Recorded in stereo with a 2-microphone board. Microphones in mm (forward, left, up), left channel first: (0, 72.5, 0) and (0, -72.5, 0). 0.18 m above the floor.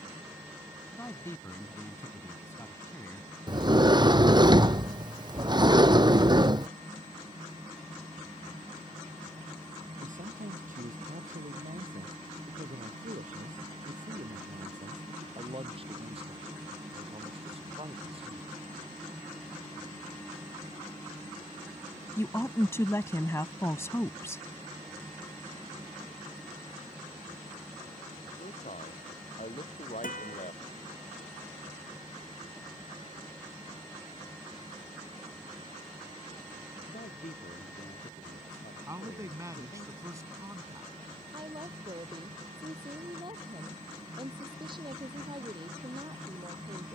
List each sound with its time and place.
0.9 s a man speaking: 20° left (ahead or behind)
3.5 s a sliding door: 30° right (ahead or behind)
10.0 s a man speaking: 65° right (ahead or behind)
15.3 s a man speaking: 40° right (ahead or behind)
22.2 s a woman speaking: 20° left (ahead or behind)
28.4 s a man speaking: 60° left (ahead or behind)
30.0 s a guitar: 70° left (ahead or behind)
36.9 s a man speaking: 75° left (ahead or behind)
38.9 s a man speaking: 20° right (ahead or behind)
41.3 s a woman speaking: 35° right (ahead or behind)